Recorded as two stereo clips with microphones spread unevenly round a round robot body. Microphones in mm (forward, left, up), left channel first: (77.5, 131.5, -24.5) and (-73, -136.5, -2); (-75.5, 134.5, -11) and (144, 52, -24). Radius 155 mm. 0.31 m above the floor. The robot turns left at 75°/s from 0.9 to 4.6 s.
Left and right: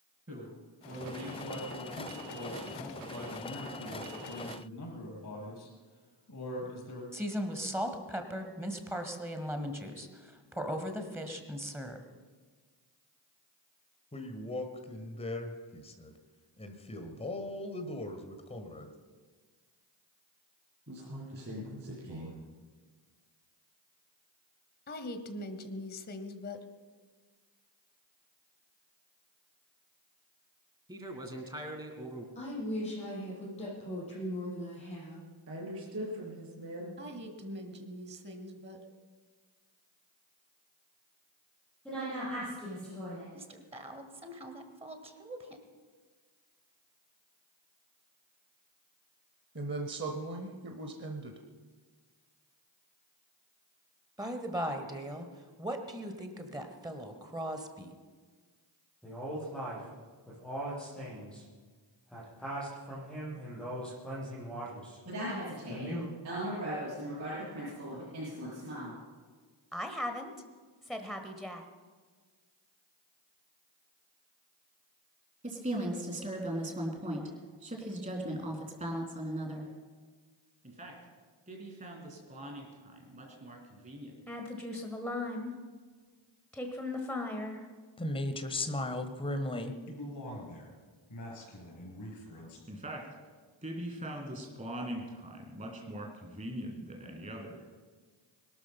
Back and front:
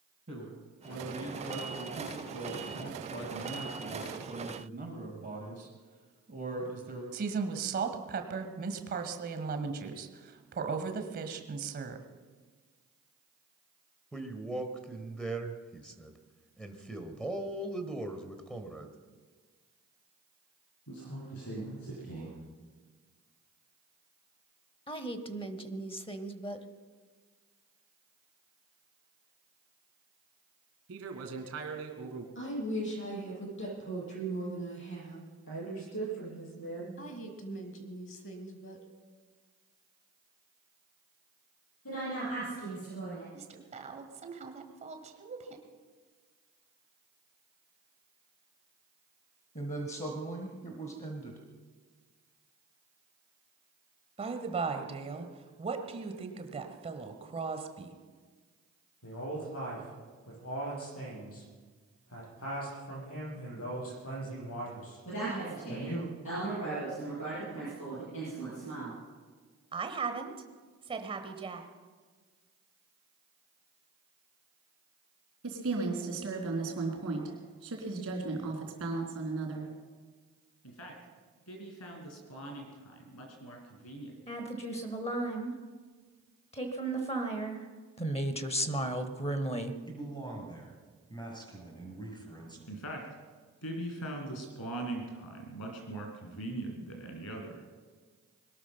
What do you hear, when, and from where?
0.3 s a man speaking: 60° right, 6 m; by 7.0 s 20° left, 6 m
7.1 s a woman speaking: 35° right, 1.5 m
14.1 s a man speaking: 75° left, 1.5 m
20.9 s a man speaking: 175° right, 4.5 m
24.9 s a woman speaking: 100° left, 1.2 m
30.9 s a man speaking: 45° right, 2.5 m
32.4 s a woman speaking: 130° left, 10 m
35.5 s a woman speaking: 165° right, 5.5 m
37.0 s a woman speaking: 170° right, 1.5 m
41.9 s a woman speaking: 150° left, 9 m
43.3 s a woman speaking: 55° right, 1.7 m
49.5 s a woman speaking: 150° right, 1.2 m
54.2 s a woman speaking: 45° right, 1.3 m
59.0 s a man speaking: 150° left, 8 m
65.0 s a woman speaking: 160° right, 7.5 m
69.7 s a woman speaking: 20° right, 1.2 m
75.4 s a woman speaking: 55° right, 3.5 m
80.6 s a man speaking: 175° left, 4 m
84.3 s a woman speaking: 135° left, 1.4 m
88.0 s a woman speaking: 115° left, 1.1 m
89.9 s a man speaking: 90° left, 6.5 m
92.7 s a man speaking: 175° left, 2.5 m